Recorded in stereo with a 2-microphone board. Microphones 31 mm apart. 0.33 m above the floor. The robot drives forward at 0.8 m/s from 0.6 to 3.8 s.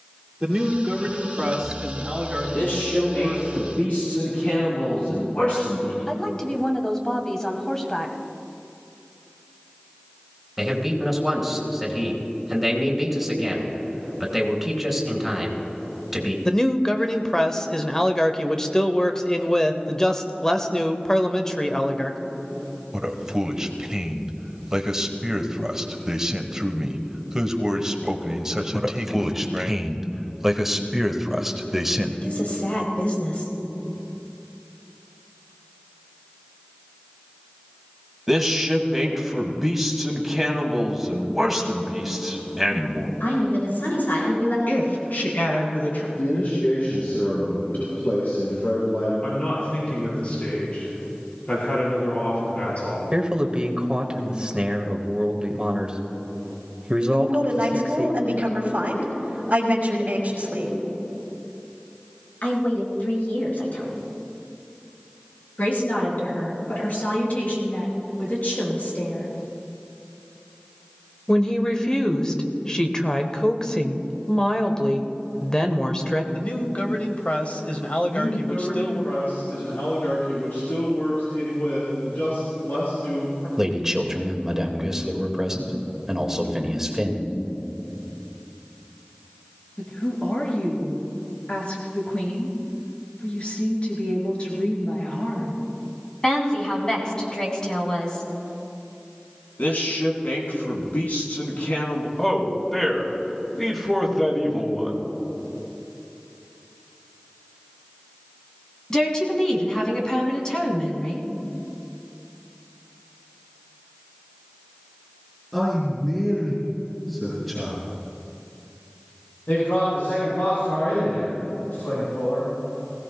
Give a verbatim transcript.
The new governing crust is an oligarchy This with should make for beasts and cannibals and worse than I'd like to be one of those bobbies on horseback. "They have beaten us once," said he, "and they may beat us again. But they will teach us in time to be." The new governing press is an oligarchy which still works in with the just less new parliamentary oligarchy. What a foolish pain, like a spear thrust, they sent through me, those words spoken in such a taken foolish pain, like a spear thrust, they sent. It is a sad business. This ship ain't for beasts and cannibals and worse than beasts anymore. I needed a sunny side and you left. If, she added with a tr- The initiation ceremony took place in Fred White. I'm not thinking of the stage. I've had another offer, that's all. Fearful of being caught in the snare of worldly honors, he resolved go to night school and become refined? I ventured anxiously. I waited three years, I told him. Grace nodded to her, but her salutation met with a chilly stare. When he refused, she tried coaxing, mildly, then more strict. The new governing press is an oligarchy which still press is an oligarchy which still works in with just less new. Lady Chiltern and Madame Goesler were present, and also Phineas Finn. "But who are you?" asked the Queen, "for you seem to be able to read my heart." Fancy how vexed Drakestail was. This ship ain't for beasts and cannibals. Oh, there! Lead forth that evil one. Don't you believe in having a permanent home, Henry? "I'm weary," said the child. "They've dropped the second boxcar in there," exclaimed Fuller.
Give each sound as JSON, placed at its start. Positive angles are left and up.
{"t": 0.4, "sound": "a man speaking", "side_deg": -10, "distance_m": 5.0}
{"t": 2.5, "sound": "a man speaking", "side_deg": 65, "distance_m": 3.0}
{"t": 6.1, "sound": "a woman speaking", "side_deg": 15, "distance_m": 1.6}
{"t": 10.6, "sound": "a man speaking", "side_deg": -5, "distance_m": 3.5}
{"t": 16.4, "sound": "a man speaking", "side_deg": 15, "distance_m": 0.9}
{"t": 22.9, "sound": "a man speaking", "side_deg": -15, "distance_m": 1.3}
{"t": 28.7, "sound": "a man speaking", "side_deg": -10, "distance_m": 1.0}
{"t": 32.2, "sound": "a woman speaking", "side_deg": 45, "distance_m": 2.0}
{"t": 38.3, "sound": "a man speaking", "side_deg": -5, "distance_m": 2.0}
{"t": 43.2, "sound": "a woman speaking", "side_deg": 65, "distance_m": 5.5}
{"t": 44.7, "sound": "a woman speaking", "side_deg": 65, "distance_m": 3.0}
{"t": 46.1, "sound": "a man speaking", "side_deg": 70, "distance_m": 4.0}
{"t": 49.2, "sound": "a man speaking", "side_deg": 40, "distance_m": 6.0}
{"t": 53.1, "sound": "a man speaking", "side_deg": -30, "distance_m": 1.4}
{"t": 57.1, "sound": "a woman speaking", "side_deg": -45, "distance_m": 4.0}
{"t": 62.4, "sound": "a woman speaking", "side_deg": 65, "distance_m": 4.0}
{"t": 65.6, "sound": "a woman speaking", "side_deg": 55, "distance_m": 5.0}
{"t": 71.3, "sound": "a woman speaking", "side_deg": 20, "distance_m": 1.1}
{"t": 76.3, "sound": "a man speaking", "side_deg": 40, "distance_m": 1.5}
{"t": 78.0, "sound": "a man speaking", "side_deg": 70, "distance_m": 4.0}
{"t": 83.6, "sound": "a man speaking", "side_deg": -15, "distance_m": 1.5}
{"t": 89.8, "sound": "a woman speaking", "side_deg": 40, "distance_m": 4.0}
{"t": 96.2, "sound": "a woman speaking", "side_deg": 25, "distance_m": 3.5}
{"t": 99.6, "sound": "a man speaking", "side_deg": 60, "distance_m": 3.0}
{"t": 102.2, "sound": "a man speaking", "side_deg": 10, "distance_m": 3.5}
{"t": 108.9, "sound": "a woman speaking", "side_deg": 20, "distance_m": 3.0}
{"t": 115.5, "sound": "a man speaking", "side_deg": 5, "distance_m": 5.0}
{"t": 119.5, "sound": "a man speaking", "side_deg": 75, "distance_m": 5.0}